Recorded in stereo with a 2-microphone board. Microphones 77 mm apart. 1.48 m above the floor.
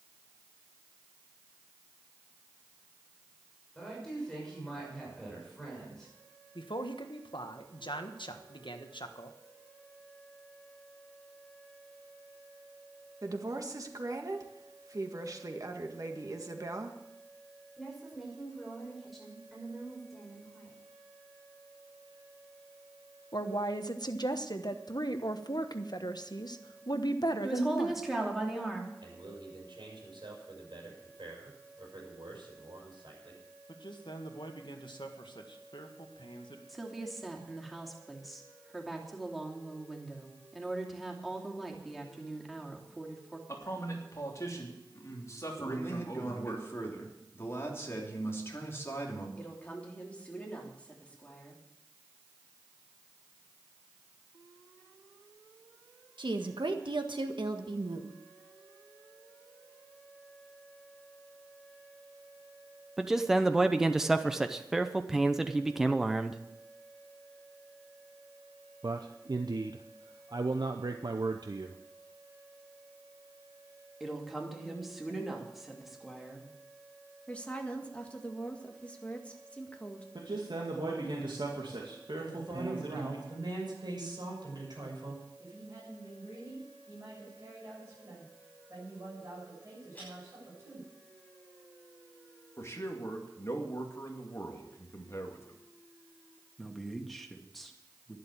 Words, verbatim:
But I do think he might have better friends. Before he could reply, Johnny Chuck began to chuckle. The divorce is granted? Feverishly uttered Lady Isabel. Nurse was making gruel in the kitchen, and the room was dim and quiet. Or why is it suggested that three or four confederacies would be better than one? He was holding Estrella by the arm. And will he then change himself for the better and fairer, or for the worse and more unsightly? But just then the boy began to suffer such fearful pains that... Sylvia sat in the house place, her back to the long, low window, in order to have all the light the afternoon hour afforded for... A prominent politician, mm, suffering from overwork. When they had gone a bit further, the lad said he must turn aside a moment. It'll come to him soon enough, said the squire. She is a great deal too ill to be moved. But just then the boy began to suffer such fearful pains that he became alarmed. But, indeed, I will not break my word to you. It'll come to him soon enough, said the squire. Her silence, after the warmth of his words, seemed cold. But just then the boy began to suffer such fearful pains that Ralph, the man's face softened a trifle. If he hadn't been greedy, he might have carried out his plan. Then he wants out to take to share our supper too. For sheer work, no worker in the world can compare with him. Now be eight ships.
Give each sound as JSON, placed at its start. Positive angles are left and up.
{"t": 3.8, "sound": "a woman speaking", "side_deg": 5, "distance_m": 6.5}
{"t": 6.5, "sound": "a man speaking", "side_deg": 90, "distance_m": 1.3}
{"t": 13.2, "sound": "a woman speaking", "side_deg": -45, "distance_m": 1.7}
{"t": 17.8, "sound": "a woman speaking", "side_deg": 0, "distance_m": 6.5}
{"t": 23.3, "sound": "a woman speaking", "side_deg": 60, "distance_m": 1.1}
{"t": 27.4, "sound": "a woman speaking", "side_deg": -5, "distance_m": 3.0}
{"t": 29.0, "sound": "a man speaking", "side_deg": -75, "distance_m": 6.0}
{"t": 33.7, "sound": "a man speaking", "side_deg": 80, "distance_m": 2.0}
{"t": 36.7, "sound": "a woman speaking", "side_deg": 0, "distance_m": 2.5}
{"t": 43.5, "sound": "a man speaking", "side_deg": 40, "distance_m": 3.5}
{"t": 45.6, "sound": "a man speaking", "side_deg": 35, "distance_m": 3.0}
{"t": 49.4, "sound": "a woman speaking", "side_deg": 15, "distance_m": 3.5}
{"t": 56.2, "sound": "a woman speaking", "side_deg": -85, "distance_m": 1.6}
{"t": 63.0, "sound": "a man speaking", "side_deg": -5, "distance_m": 0.8}
{"t": 68.8, "sound": "a man speaking", "side_deg": -60, "distance_m": 0.8}
{"t": 74.0, "sound": "a woman speaking", "side_deg": 0, "distance_m": 2.5}
{"t": 77.3, "sound": "a woman speaking", "side_deg": 15, "distance_m": 1.7}
{"t": 80.2, "sound": "a man speaking", "side_deg": -75, "distance_m": 2.5}
{"t": 82.2, "sound": "a woman speaking", "side_deg": -60, "distance_m": 6.5}
{"t": 85.4, "sound": "a woman speaking", "side_deg": -35, "distance_m": 7.0}
{"t": 90.0, "sound": "a man speaking", "side_deg": 20, "distance_m": 6.5}
{"t": 92.6, "sound": "a man speaking", "side_deg": 35, "distance_m": 2.5}
{"t": 96.6, "sound": "a man speaking", "side_deg": 0, "distance_m": 1.8}